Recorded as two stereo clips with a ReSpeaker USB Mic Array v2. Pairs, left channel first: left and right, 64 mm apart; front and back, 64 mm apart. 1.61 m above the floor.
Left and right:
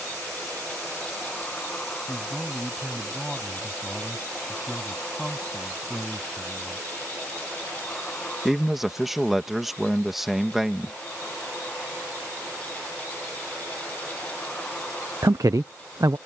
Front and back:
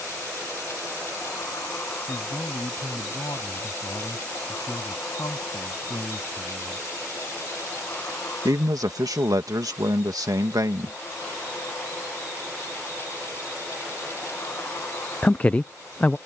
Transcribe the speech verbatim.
His goal to return to Broadway this August fulfilled a constant grave career. Even his official letters were in the same vein. Come, Kitty. I want...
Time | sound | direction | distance
2.1 | a man speaking | straight ahead | ?
8.4 | a man speaking | 175° right | ?
15.2 | a man speaking | 65° right | ?